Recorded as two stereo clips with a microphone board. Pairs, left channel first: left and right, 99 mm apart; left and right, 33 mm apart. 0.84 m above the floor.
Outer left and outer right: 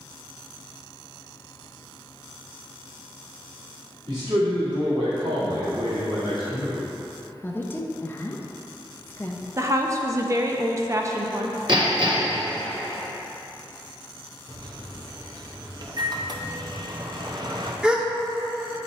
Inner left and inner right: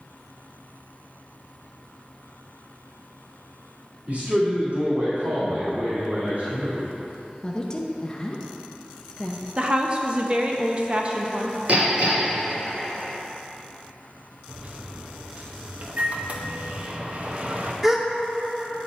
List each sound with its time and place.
4.1 s a man speaking: 55° right (ahead or behind), 1.9 m
7.4 s a woman speaking: 20° left (ahead or behind), 0.6 m
9.6 s a woman speaking: 30° right (ahead or behind), 0.7 m
11.7 s hammering: 55° right (ahead or behind), 1.8 m
14.5 s a microwave: 45° right (ahead or behind), 0.7 m
17.8 s a gasp: 10° right (ahead or behind), 0.6 m